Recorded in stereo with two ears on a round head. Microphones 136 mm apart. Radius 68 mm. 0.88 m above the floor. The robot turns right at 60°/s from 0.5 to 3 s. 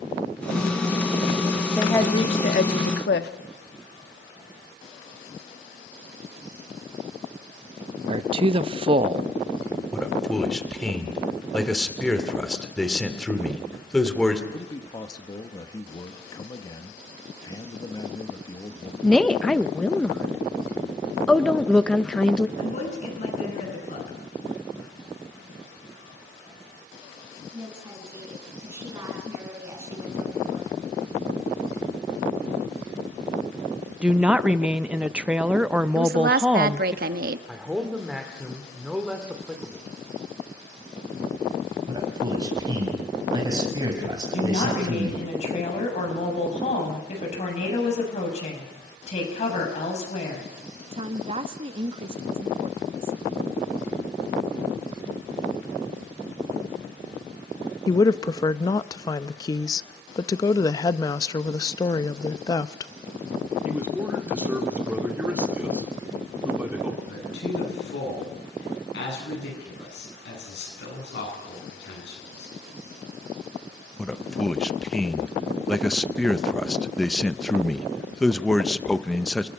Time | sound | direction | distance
1.8 | a woman speaking | 5° left | 1.3 m
8.1 | a man speaking | 35° right (ahead or behind) | 0.7 m
9.9 | a man speaking | 5° left (ahead or behind) | 2.5 m
14.5 | a man speaking | 25° left (ahead or behind) | 1.4 m
19.0 | a woman speaking | 5° left (ahead or behind) | 0.6 m
22.6 | a woman speaking | 50° left (ahead or behind) | 8.5 m
27.5 | a woman speaking | 15° right (ahead or behind) | 8 m
34.0 | a woman speaking | 10° right (ahead or behind) | 0.5 m
36.0 | a woman speaking | 65° right (ahead or behind) | 1.2 m
37.5 | a man speaking | 5° right (ahead or behind) | 2 m
41.9 | a man speaking | 25° right (ahead or behind) | 5.5 m
44.3 | a woman speaking | 45° left (ahead or behind) | 7 m
50.9 | a woman speaking | 35° right (ahead or behind) | 1.2 m
57.9 | a woman speaking | 25° left (ahead or behind) | 0.6 m
63.6 | a man speaking | 10° right (ahead or behind) | 3 m
67.1 | a man speaking | 80° left | 10 m
74.0 | a man speaking | 5° left (ahead or behind) | 0.6 m